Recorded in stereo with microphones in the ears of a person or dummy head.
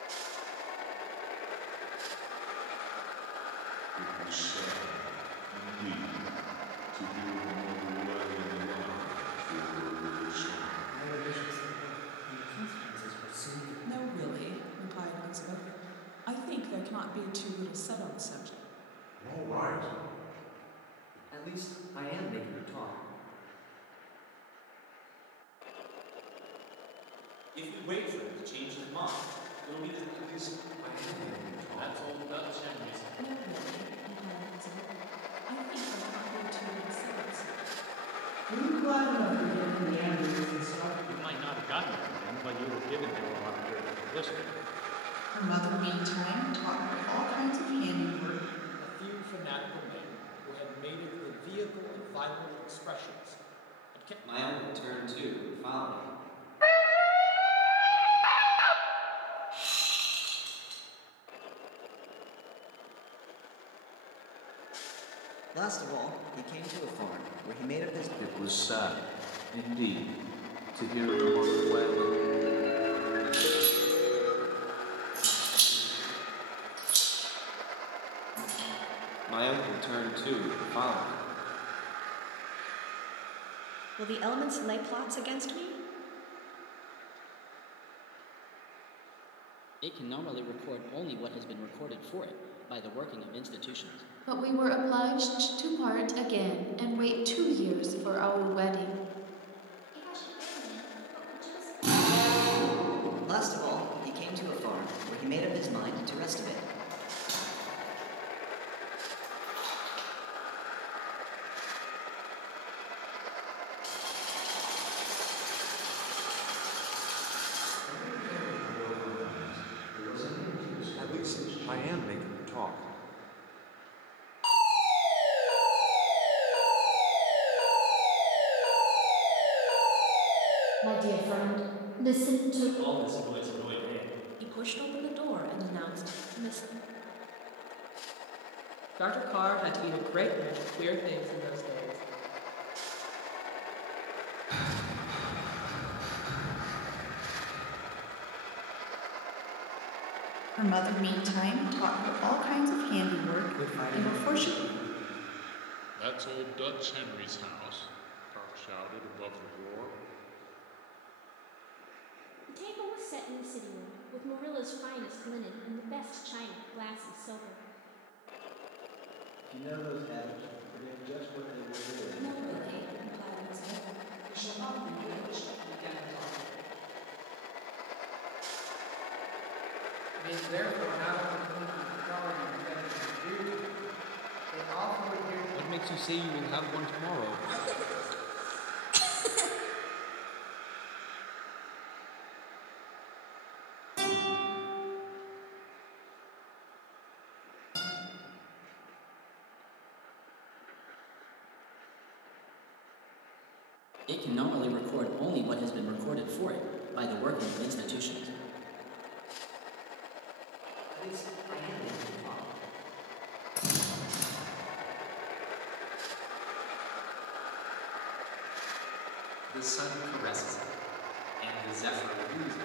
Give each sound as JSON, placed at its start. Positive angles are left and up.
{"t": 4.0, "sound": "a man speaking", "side_deg": -40, "distance_m": 0.8}
{"t": 10.9, "sound": "a man speaking", "side_deg": 50, "distance_m": 1.0}
{"t": 13.8, "sound": "a woman speaking", "side_deg": -85, "distance_m": 1.0}
{"t": 19.2, "sound": "a man speaking", "side_deg": -55, "distance_m": 3.0}
{"t": 21.3, "sound": "a man speaking", "side_deg": 15, "distance_m": 1.4}
{"t": 27.6, "sound": "a man speaking", "side_deg": -60, "distance_m": 1.8}
{"t": 30.1, "sound": "a man speaking", "side_deg": -80, "distance_m": 3.0}
{"t": 31.7, "sound": "a man speaking", "side_deg": -15, "distance_m": 1.3}
{"t": 33.2, "sound": "a woman speaking", "side_deg": 70, "distance_m": 1.3}
{"t": 38.5, "sound": "a woman speaking", "side_deg": 45, "distance_m": 3.0}
{"t": 41.1, "sound": "a man speaking", "side_deg": -5, "distance_m": 0.6}
{"t": 45.3, "sound": "a woman speaking", "side_deg": 75, "distance_m": 1.5}
{"t": 48.8, "sound": "a man speaking", "side_deg": 60, "distance_m": 1.0}
{"t": 54.2, "sound": "a man speaking", "side_deg": -45, "distance_m": 2.5}
{"t": 56.6, "sound": "a scream", "side_deg": 15, "distance_m": 0.7}
{"t": 59.5, "sound": "a whoosh", "side_deg": -10, "distance_m": 1.4}
{"t": 65.5, "sound": "a man speaking", "side_deg": 40, "distance_m": 0.5}
{"t": 68.2, "sound": "a man speaking", "side_deg": 20, "distance_m": 0.6}
{"t": 71.1, "sound": "a piano", "side_deg": 40, "distance_m": 0.9}
{"t": 73.3, "sound": "keys jangling", "side_deg": -45, "distance_m": 1.9}
{"t": 79.3, "sound": "a man speaking", "side_deg": 25, "distance_m": 0.8}
{"t": 84.0, "sound": "a woman speaking", "side_deg": -40, "distance_m": 0.6}
{"t": 89.8, "sound": "a man speaking", "side_deg": 30, "distance_m": 0.5}
{"t": 94.3, "sound": "a woman speaking", "side_deg": -70, "distance_m": 0.9}
{"t": 99.9, "sound": "a woman speaking", "side_deg": 90, "distance_m": 2.5}
{"t": 101.8, "sound": "a drill", "side_deg": -55, "distance_m": 2.5}
{"t": 103.3, "sound": "a man speaking", "side_deg": -50, "distance_m": 1.1}
{"t": 106.9, "sound": "a bell", "side_deg": -25, "distance_m": 2.0}
{"t": 113.8, "sound": "boiling", "side_deg": 50, "distance_m": 1.5}
{"t": 117.9, "sound": "a man speaking", "side_deg": -10, "distance_m": 3.0}
{"t": 121.0, "sound": "a man speaking", "side_deg": -15, "distance_m": 0.5}
{"t": 124.4, "sound": "a fire alarm", "side_deg": 25, "distance_m": 1.7}
{"t": 130.8, "sound": "a woman speaking", "side_deg": -25, "distance_m": 0.6}
{"t": 132.8, "sound": "a man speaking", "side_deg": -40, "distance_m": 3.0}
{"t": 134.4, "sound": "a woman speaking", "side_deg": -70, "distance_m": 0.9}
{"t": 139.0, "sound": "a woman speaking", "side_deg": 60, "distance_m": 0.7}
{"t": 144.5, "sound": "breathing", "side_deg": -45, "distance_m": 2.5}
{"t": 150.6, "sound": "a woman speaking", "side_deg": 40, "distance_m": 0.7}
{"t": 153.5, "sound": "a man speaking", "side_deg": 35, "distance_m": 0.8}
{"t": 156.0, "sound": "a man speaking", "side_deg": -35, "distance_m": 0.7}
{"t": 162.5, "sound": "a woman speaking", "side_deg": -40, "distance_m": 0.5}
{"t": 169.4, "sound": "a man speaking", "side_deg": 40, "distance_m": 1.0}
{"t": 172.2, "sound": "a woman speaking", "side_deg": -70, "distance_m": 1.6}
{"t": 174.2, "sound": "a woman speaking", "side_deg": -20, "distance_m": 2.5}
{"t": 180.2, "sound": "a man speaking", "side_deg": -10, "distance_m": 1.7}
{"t": 185.5, "sound": "a man speaking", "side_deg": 30, "distance_m": 0.6}
{"t": 187.5, "sound": "a cough", "side_deg": -10, "distance_m": 0.6}
{"t": 194.0, "sound": "a guitar", "side_deg": -60, "distance_m": 3.0}
{"t": 197.8, "sound": "a guitar", "side_deg": 20, "distance_m": 1.8}
{"t": 204.1, "sound": "a man speaking", "side_deg": -65, "distance_m": 1.0}
{"t": 210.9, "sound": "a man speaking", "side_deg": 10, "distance_m": 2.0}
{"t": 213.6, "sound": "a drill", "side_deg": 50, "distance_m": 0.9}
{"t": 219.5, "sound": "a man speaking", "side_deg": 75, "distance_m": 1.3}